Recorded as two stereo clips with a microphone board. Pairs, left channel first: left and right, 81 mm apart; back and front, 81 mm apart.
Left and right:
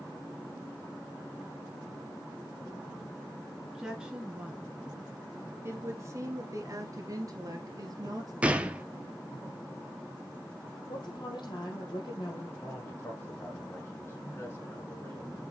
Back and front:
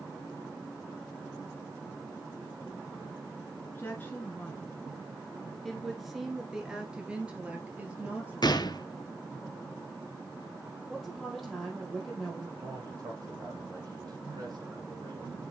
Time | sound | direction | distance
3.6 | a woman speaking | 170° right | 1.5 m
8.4 | a gunshot | 160° right | 0.6 m
10.9 | a woman speaking | 90° left | 4 m
12.6 | a man speaking | 35° left | 4.5 m